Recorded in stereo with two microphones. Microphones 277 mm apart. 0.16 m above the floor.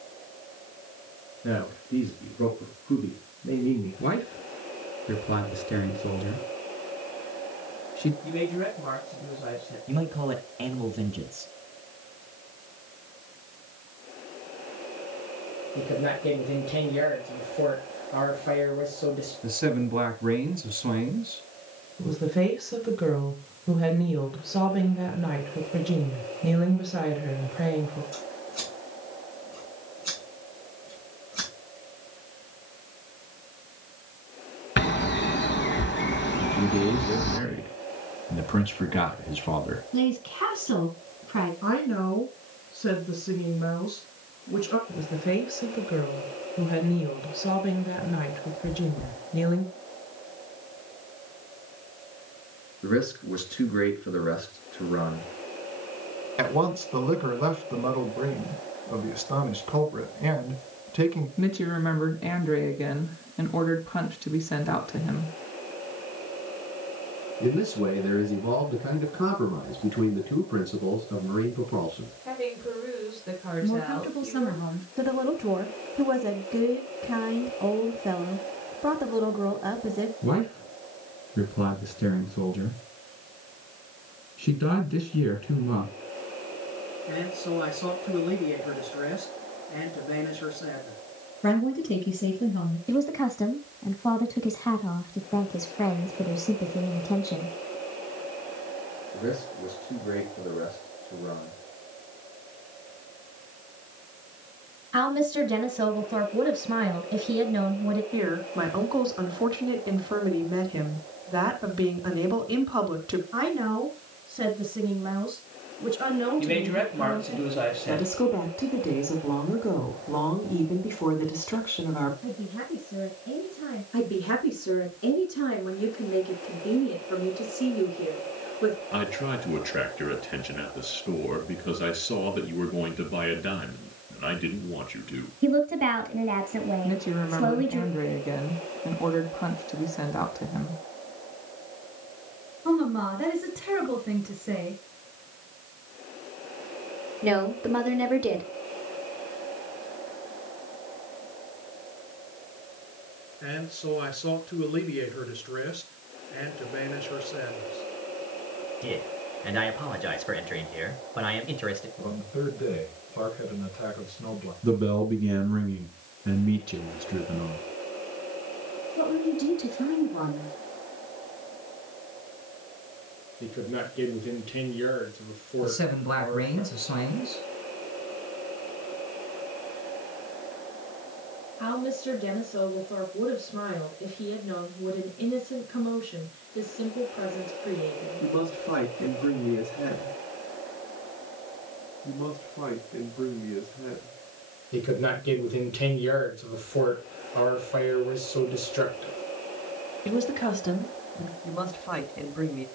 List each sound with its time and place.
1.4 s a man speaking: 45° left (ahead or behind), 2.5 m
4.0 s a man speaking: 40° left (ahead or behind), 1.5 m
8.2 s a man speaking: 80° left, 5.5 m
9.9 s a man speaking: 25° right (ahead or behind), 1.3 m
15.8 s a man speaking: 60° left (ahead or behind), 5.5 m
19.4 s a man speaking: 30° right (ahead or behind), 1.3 m
22.0 s a woman speaking: centre (ahead or behind), 2.5 m
28.1 s scissors: 70° left (ahead or behind), 7 m
34.8 s a bird: 40° left (ahead or behind), 0.8 m
36.4 s a man speaking: 20° left (ahead or behind), 1.4 m
39.9 s a woman speaking: 70° left (ahead or behind), 3.5 m
41.6 s a woman speaking: 55° left (ahead or behind), 2.5 m
44.9 s a woman speaking: 45° left (ahead or behind), 1.9 m
48.6 s chewing: 65° left (ahead or behind), 5.5 m
52.8 s a man speaking: 55° left (ahead or behind), 2.5 m
56.4 s a man speaking: 20° right (ahead or behind), 1.2 m
61.4 s a woman speaking: 20° left (ahead or behind), 1.5 m
67.4 s a man speaking: 70° left (ahead or behind), 4.5 m
72.2 s a woman speaking: centre (ahead or behind), 2.5 m
73.6 s a woman speaking: 55° left (ahead or behind), 2.5 m
75.0 s a woman speaking: 15° right (ahead or behind), 1.0 m
80.2 s a man speaking: 65° left (ahead or behind), 4 m
87.1 s a man speaking: 80° left, 8 m
91.4 s a woman speaking: 45° left (ahead or behind), 4.5 m
92.9 s a woman speaking: 10° left (ahead or behind), 1.0 m
99.1 s a man speaking: 55° left (ahead or behind), 4.5 m
104.9 s a woman speaking: 15° right (ahead or behind), 1.9 m
108.1 s a woman speaking: 15° right (ahead or behind), 1.4 m
113.3 s a woman speaking: 15° right (ahead or behind), 2 m
116.4 s a man speaking: 5° left (ahead or behind), 4 m
117.9 s a woman speaking: 10° left (ahead or behind), 1.5 m
122.2 s a woman speaking: 60° left (ahead or behind), 6 m
123.9 s a woman speaking: 60° left (ahead or behind), 7 m
128.9 s a man speaking: 45° left (ahead or behind), 2 m
135.4 s a woman speaking: 30° right (ahead or behind), 1.3 m
136.8 s a woman speaking: 10° left (ahead or behind), 1.0 m
142.7 s a woman speaking: 10° right (ahead or behind), 2.0 m
147.2 s a woman speaking: 5° right (ahead or behind), 1.3 m
153.4 s a man speaking: 55° left (ahead or behind), 2.5 m
158.8 s a man speaking: 5° right (ahead or behind), 2 m
162.0 s a man speaking: 80° left, 7.5 m
164.6 s a man speaking: 15° right (ahead or behind), 2 m
169.0 s a woman speaking: 55° left (ahead or behind), 6 m
173.4 s a man speaking: 45° left (ahead or behind), 4 m
175.6 s a man speaking: 60° left (ahead or behind), 3 m
181.6 s a woman speaking: 65° left (ahead or behind), 6 m
188.2 s a man speaking: 65° left (ahead or behind), 7 m
192.0 s a man speaking: 75° left (ahead or behind), 8 m
194.7 s a man speaking: 75° left (ahead or behind), 5 m
200.1 s a woman speaking: 25° left (ahead or behind), 1.6 m
201.4 s a man speaking: 5° left (ahead or behind), 1.3 m